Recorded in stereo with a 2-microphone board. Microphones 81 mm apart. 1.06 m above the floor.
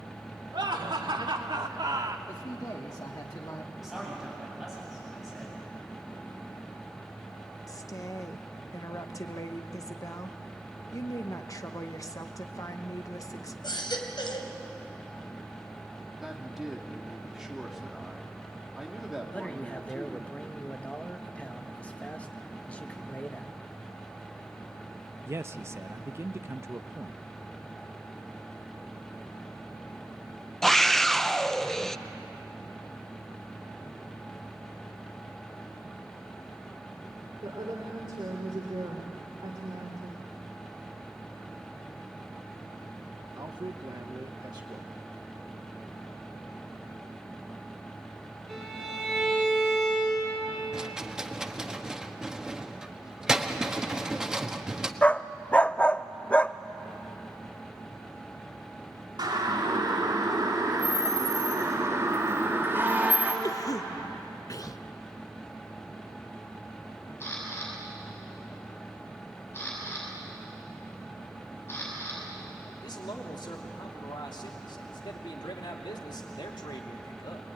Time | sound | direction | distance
0.5 | laughter | 85° right | 3.5 m
2.3 | a man speaking | 55° left (ahead or behind) | 2.5 m
3.7 | a man speaking | 5° right (ahead or behind) | 8.5 m
7.7 | a woman speaking | 45° left (ahead or behind) | 1.2 m
13.6 | a baby crying | 70° left (ahead or behind) | 2.5 m
16.2 | a man speaking | 5° right (ahead or behind) | 3 m
19.3 | a man speaking | 15° left (ahead or behind) | 1.5 m
25.3 | a man speaking | 35° right (ahead or behind) | 0.7 m
30.6 | a scream | 5° left (ahead or behind) | 0.5 m
37.4 | a woman speaking | 85° right | 3 m
43.4 | a man speaking | 55° right (ahead or behind) | 1.1 m
48.5 | a violin | 5° left (ahead or behind) | 6.5 m
50.7 | a rattle | 10° right (ahead or behind) | 1.2 m
55.0 | a dog barking | 15° left (ahead or behind) | 0.5 m
59.2 | a siren | 70° right (ahead or behind) | 4 m
63.4 | a cough | 50° left (ahead or behind) | 0.8 m
67.2 | a camera shutter | 30° left (ahead or behind) | 8.5 m
72.8 | a man speaking | 65° left (ahead or behind) | 3 m